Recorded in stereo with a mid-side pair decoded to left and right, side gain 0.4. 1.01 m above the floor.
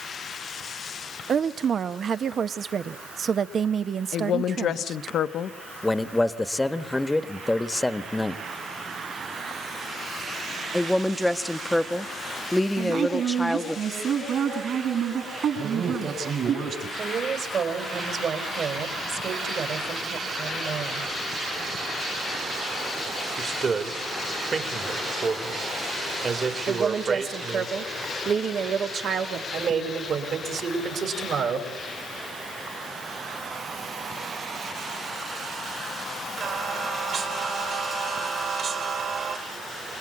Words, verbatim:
Early tomorrow, have your horses ready, so that they may be in starting A woman transit. Dressed in purple. When it was the seven hundred thirty-seventh night. A woman dressed in purple, leading a little child with... So well did I remember every word. Cornelius Fuller and his wife Harriet escaped together from Kent County, Maryland. She stood, shrinking before him, as if she a were woman afraid dressed in purple, leading a little child with... I made an appointment to see the princess tomorrow.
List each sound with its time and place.
1.3 s a woman speaking: 55° right, 1.0 m
4.1 s a woman speaking: 65° left, 1.0 m
5.8 s a man speaking: 10° left, 1.3 m
10.7 s a woman speaking: 5° left, 1.1 m
12.8 s a woman speaking: 65° right, 7.5 m
15.6 s a man speaking: 65° right, 6 m
17.0 s a woman speaking: 60° right, 4.5 m
23.4 s a man speaking: 50° right, 2.5 m
26.7 s a woman speaking: 70° right, 2.5 m
29.5 s a man speaking: 70° right, 5.5 m
36.4 s singing: 55° right, 3.5 m